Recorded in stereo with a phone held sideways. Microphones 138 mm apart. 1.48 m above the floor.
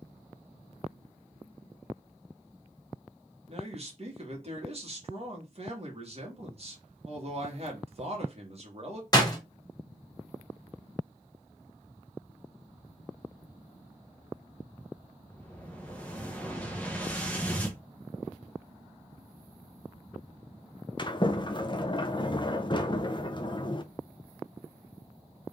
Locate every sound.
3.5 s a man speaking: 45° right (ahead or behind), 1.5 m
9.1 s a door slam: 30° left (ahead or behind), 1.1 m
15.3 s an explosion: 10° left (ahead or behind), 0.8 m
21.0 s a sliding door: 35° left (ahead or behind), 0.5 m